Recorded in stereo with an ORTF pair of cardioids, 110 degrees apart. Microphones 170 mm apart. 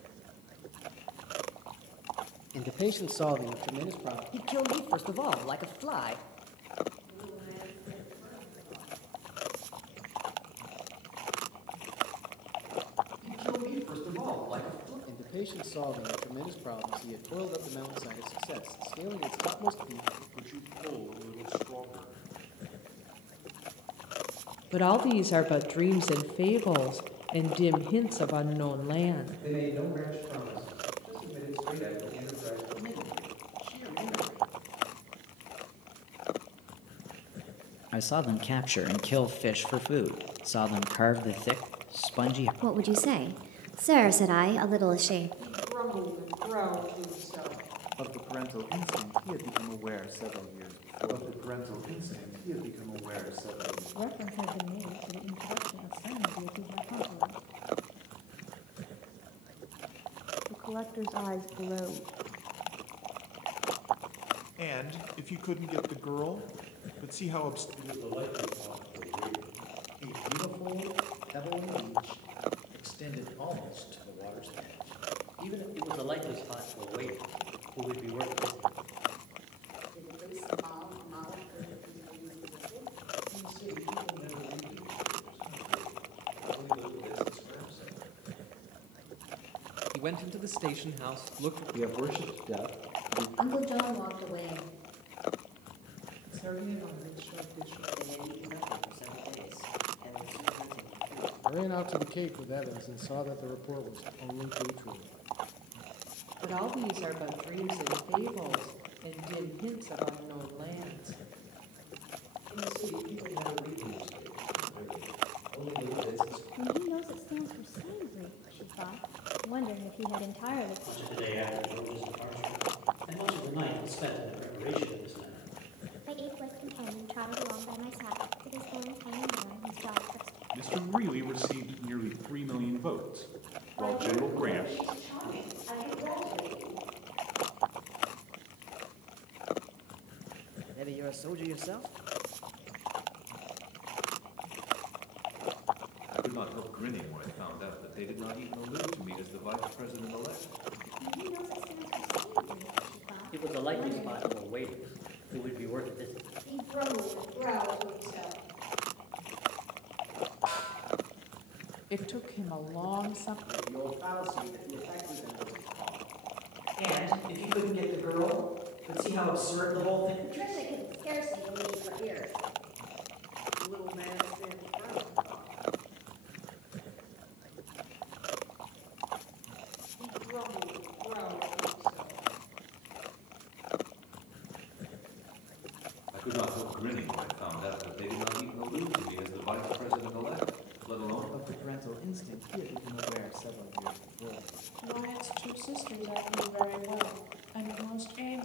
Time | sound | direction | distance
2.5 | a man speaking | 55° left | 0.6 m
4.3 | a man speaking | 35° left | 0.8 m
7.1 | a woman speaking | 20° left | 6.5 m
13.2 | a man speaking | 5° right | 4.5 m
15.1 | a man speaking | 30° left | 1.1 m
20.4 | a man speaking | 5° right | 2.5 m
24.7 | a woman speaking | 35° left | 0.7 m
29.4 | a man speaking | 10° right | 4.5 m
32.8 | a man speaking | 45° left | 3 m
37.9 | a man speaking | 45° left | 0.6 m
42.6 | a woman speaking | 55° right | 0.6 m
45.4 | a woman speaking | 20° right | 3.5 m
48.0 | a man speaking | 10° left | 1.2 m
51.1 | a man speaking | 10° right | 2.5 m
54.0 | a woman speaking | 45° left | 0.7 m
60.5 | a woman speaking | 5° left | 0.5 m
64.6 | a man speaking | 40° left | 0.8 m
67.8 | a man speaking | 10° right | 5.5 m
70.0 | a man speaking | 55° left | 1.7 m
75.8 | a man speaking | straight ahead | 2.5 m
79.9 | a woman speaking | 5° right | 4.5 m
83.3 | a man speaking | 35° left | 5.5 m
89.9 | a man speaking | 60° right | 0.9 m
91.7 | a man speaking | 10° right | 1.1 m
93.4 | a woman speaking | 30° left | 2.5 m
96.3 | a woman speaking | 30° right | 2.5 m
98.0 | a man speaking | 50° left | 2.5 m
101.5 | a man speaking | 30° left | 0.8 m
106.4 | a woman speaking | 25° right | 1.7 m
112.5 | a man speaking | 40° left | 6 m
116.6 | a woman speaking | 45° left | 0.6 m
120.9 | a man speaking | 40° left | 4 m
126.1 | a woman speaking | 35° right | 1.5 m
130.5 | a man speaking | 10° right | 1.5 m
133.8 | a woman speaking | 15° left | 5.5 m
140.8 | a man speaking | 65° right | 0.7 m
146.1 | a man speaking | 50° left | 1.6 m
151.0 | a woman speaking | 50° left | 1.6 m
153.3 | a man speaking | 10° left | 1.8 m
156.4 | a woman speaking | 40° left | 5.5 m
160.5 | a snare drum | 55° left | 4 m
161.9 | a woman speaking | 35° left | 0.9 m
163.5 | a man speaking | 20° right | 3 m
166.8 | a man speaking | 40° left | 4.5 m
170.2 | a woman speaking | 10° right | 2.5 m
173.6 | a woman speaking | 15° left | 3.5 m
180.0 | a woman speaking | 35° left | 4 m
186.1 | a man speaking | 35° left | 3 m
191.3 | a man speaking | 40° left | 1.4 m
194.8 | a woman speaking | 50° left | 2.0 m